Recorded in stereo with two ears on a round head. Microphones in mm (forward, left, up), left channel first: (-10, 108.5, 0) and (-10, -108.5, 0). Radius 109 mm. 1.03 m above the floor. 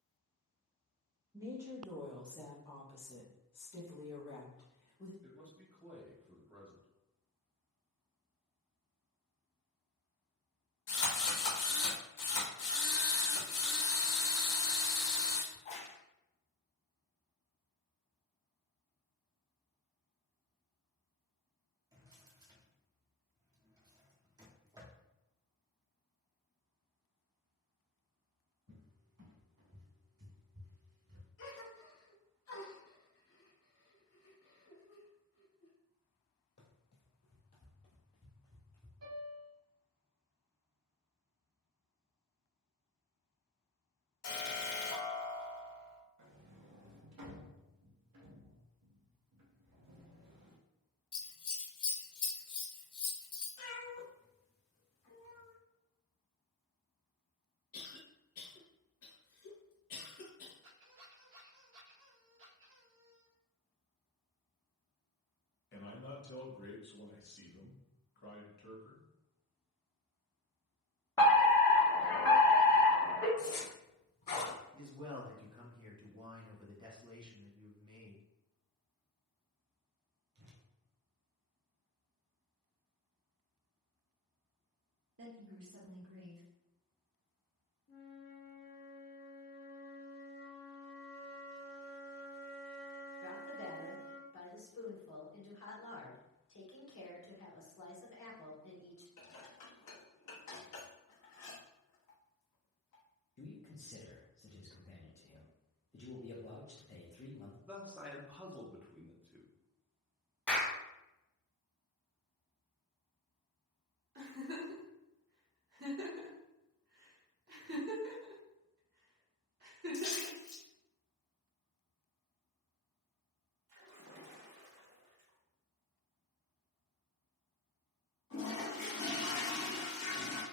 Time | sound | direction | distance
1.3 | a woman speaking | 15° right (ahead or behind) | 1.1 m
5.2 | a man speaking | 5° right (ahead or behind) | 0.8 m
10.9 | a drill | 50° left (ahead or behind) | 1.4 m
15.5 | a crack | 30° left (ahead or behind) | 0.6 m
21.9 | a drawer | 15° right (ahead or behind) | 0.6 m
28.7 | a cupboard door | 65° right (ahead or behind) | 1.6 m
31.4 | a gasp | 55° left (ahead or behind) | 1.5 m
36.6 | running footsteps | 50° left (ahead or behind) | 1.7 m
39.0 | a piano | 55° right (ahead or behind) | 1.7 m
44.2 | an alarm | 70° left (ahead or behind) | 1.3 m
46.2 | a sliding door | 75° right (ahead or behind) | 0.7 m
51.1 | scissors | 20° left (ahead or behind) | 0.7 m
53.6 | a cat meowing | 80° left | 1.2 m
57.7 | a cough | 60° left (ahead or behind) | 1.5 m
60.6 | a squeak | 55° right (ahead or behind) | 0.7 m
65.7 | a man speaking | 45° left (ahead or behind) | 1.3 m
71.2 | a fire alarm | 15° left (ahead or behind) | 1.1 m
73.4 | a zipper | 30° left (ahead or behind) | 1.1 m
74.7 | a man speaking | 20° right (ahead or behind) | 0.7 m
80.3 | a whoosh | 40° right (ahead or behind) | 0.6 m
85.2 | a woman speaking | 60° right (ahead or behind) | 0.6 m
87.9 | a flute | 40° left (ahead or behind) | 0.6 m
93.2 | a woman speaking | 55° left (ahead or behind) | 1.3 m
99.2 | dishes clattering | 80° left | 1.0 m
103.4 | a man speaking | 30° left (ahead or behind) | 0.6 m
107.7 | a man speaking | 5° right (ahead or behind) | 0.6 m
110.5 | a clap | 5° left (ahead or behind) | 0.6 m
114.2 | a giggle | 40° right (ahead or behind) | 1.0 m
119.9 | a splash | 45° left (ahead or behind) | 1.1 m
123.7 | a splash | 60° right (ahead or behind) | 1.1 m
128.3 | a toilet flushing | 60° left (ahead or behind) | 1.7 m